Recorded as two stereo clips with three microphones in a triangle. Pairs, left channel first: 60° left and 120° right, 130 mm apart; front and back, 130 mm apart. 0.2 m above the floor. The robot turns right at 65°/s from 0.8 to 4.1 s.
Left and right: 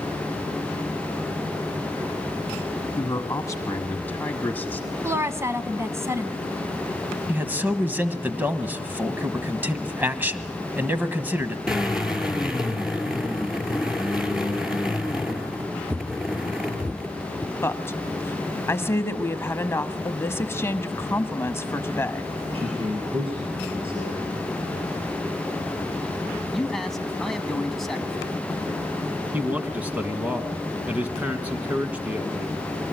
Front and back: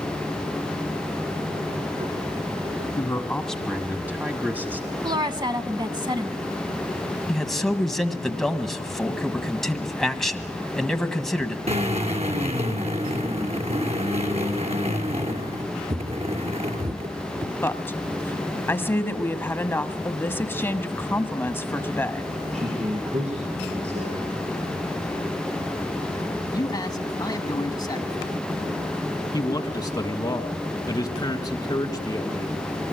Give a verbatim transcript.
The offspring of Tigris's... Laura sat up in bed suddenly. He had so resented the dullness of folk who were content with action, and never considered it. But I say that we have had enough of this exchange of compliments for today. You asked if I am going to sacrifice. He wanted to study law, and his parents encouraged the effort.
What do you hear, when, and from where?
3.0 s a man speaking: 45° left, 1.1 m; by 4.9 s 120° left, 1.1 m
5.0 s a woman speaking: 170° right, 1.3 m
7.3 s a man speaking: 80° right, 1.3 m
11.7 s a drill: 155° left, 2.5 m
17.6 s a woman speaking: 40° left, 1.0 m
22.5 s a man speaking: 160° right, 4.5 m
26.5 s a man speaking: 25° right, 1.6 m
29.3 s a man speaking: 50° right, 1.8 m